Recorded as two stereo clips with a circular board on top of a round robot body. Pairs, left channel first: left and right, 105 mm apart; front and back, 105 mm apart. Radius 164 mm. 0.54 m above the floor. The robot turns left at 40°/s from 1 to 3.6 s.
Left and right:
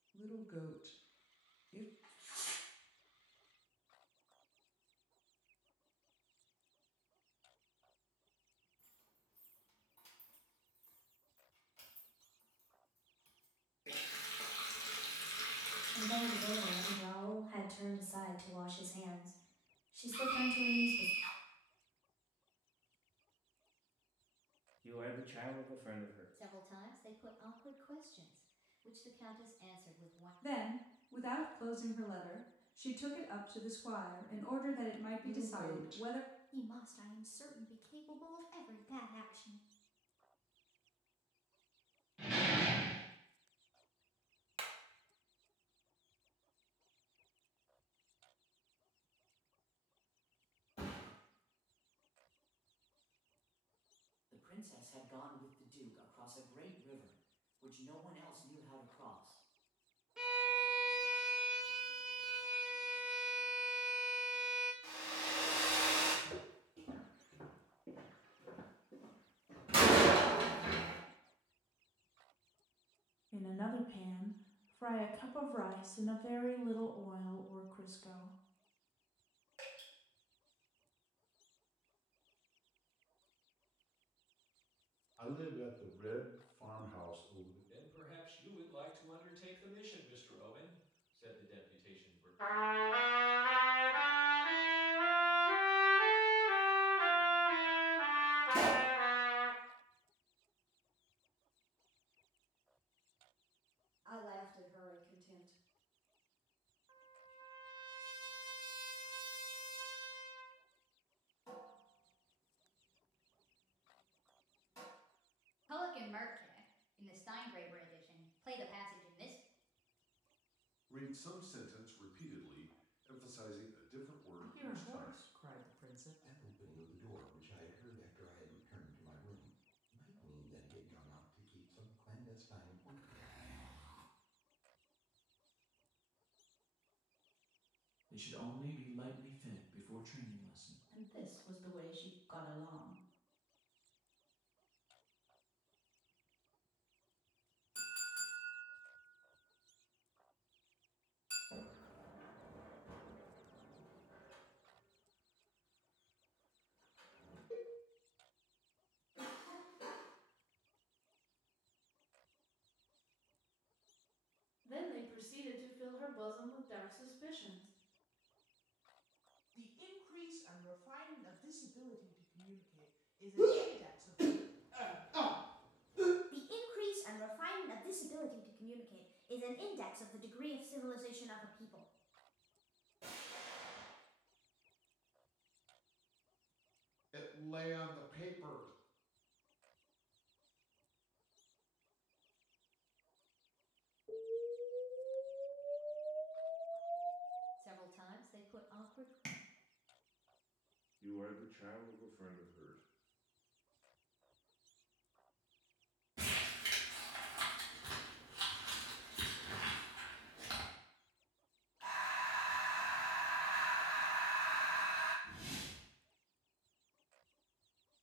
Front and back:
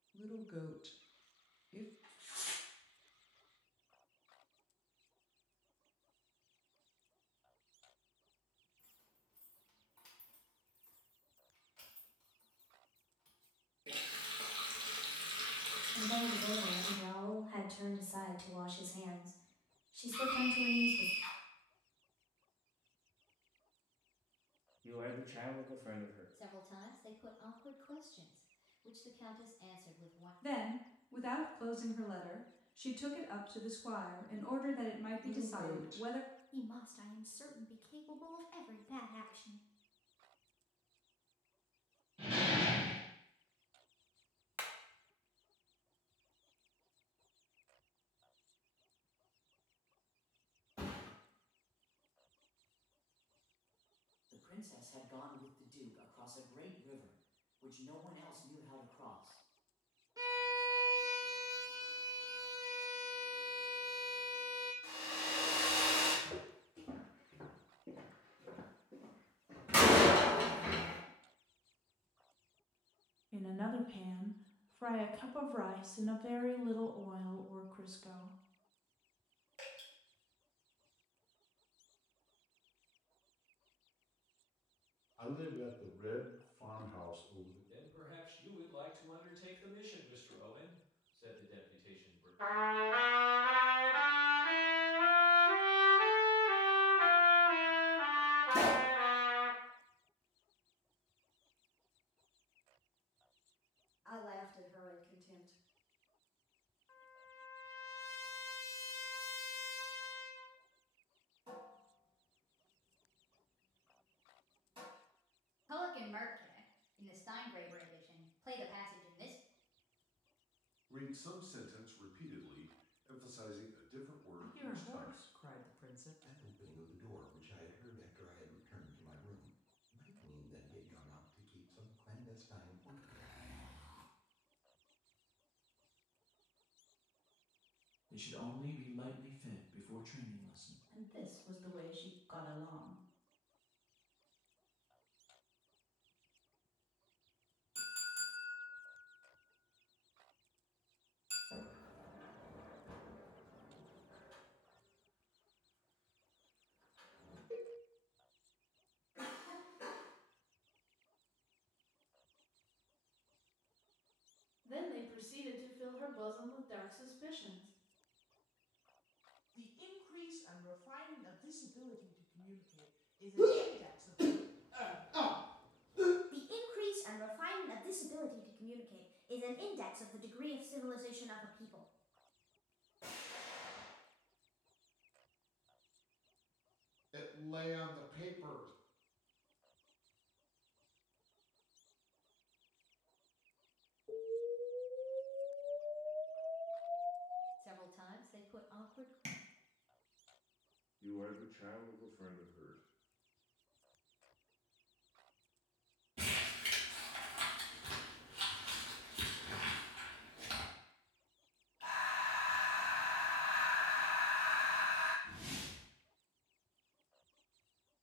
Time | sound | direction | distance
0.1 | a woman speaking | 90° left | 0.6 m
2.0 | tearing paper | 170° right | 0.7 m
8.8 | keys jangling | 85° left | 1.0 m
13.9 | a running tap | 145° left | 0.6 m
15.9 | a woman speaking | 155° left | 1.8 m
20.1 | a scream | 105° left | 1.8 m
24.8 | a man speaking | 150° right | 0.7 m
26.3 | a woman speaking | 30° right | 1.0 m
30.4 | a woman speaking | 75° left | 0.8 m
35.2 | a woman speaking | 170° right | 1.0 m
36.5 | a woman speaking | 55° left | 0.6 m
42.2 | a door slam | 175° right | 1.2 m
44.6 | hammering | 105° right | 0.5 m
50.8 | a thud | 120° left | 1.2 m
54.3 | a man speaking | 30° left | 1.3 m
60.2 | a violin | 170° right | 0.5 m
64.8 | a hair dryer | 160° left | 1.8 m
66.2 | footsteps | 95° right | 1.0 m
69.7 | a door slam | 110° right | 1.0 m
73.3 | a woman speaking | 105° left | 0.7 m
79.6 | dripping | 155° right | 0.8 m
85.2 | a man speaking | 25° left | 1.5 m
87.7 | a man speaking | 160° left | 1.7 m
92.4 | a trumpet | 145° left | 0.8 m
98.5 | a pop | 165° left | 1.7 m
104.0 | a woman speaking | 90° right | 1.4 m
106.9 | a trumpet | 55° right | 0.6 m
111.5 | a cupboard door | 150° left | 1.6 m
115.7 | a woman speaking | 165° right | 0.9 m
120.9 | a man speaking | 150° left | 1.2 m
124.4 | a woman speaking | 55° right | 0.7 m
126.2 | a man speaking | 105° left | 1.7 m
132.9 | a zipper | 170° left | 1.1 m
138.1 | a man speaking | 40° right | 0.7 m
140.9 | a woman speaking | 120° left | 1.8 m
147.8 | a clink | 165° left | 1.4 m
151.5 | a sliding door | 125° left | 1.3 m
157.5 | a cowbell | 120° left | 1.2 m
159.2 | a cough | 70° left | 1.1 m
164.7 | a woman speaking | 150° left | 1.5 m
169.6 | a woman speaking | 45° right | 0.9 m
173.4 | a shout | 145° right | 1.2 m
176.3 | a woman speaking | 135° left | 0.6 m
183.0 | an explosion | 70° right | 0.6 m
187.1 | a woman speaking | 160° left | 0.9 m
194.1 | an explosion | 110° left | 1.9 m
197.6 | a woman speaking | 125° right | 0.6 m
199.2 | tapping | 175° left | 0.5 m
201.0 | a man speaking | 30° right | 1.1 m
206.2 | crumpling | 150° right | 0.5 m
211.8 | breathing | 15° left | 1.1 m
215.2 | a whoosh | 105° left | 1.7 m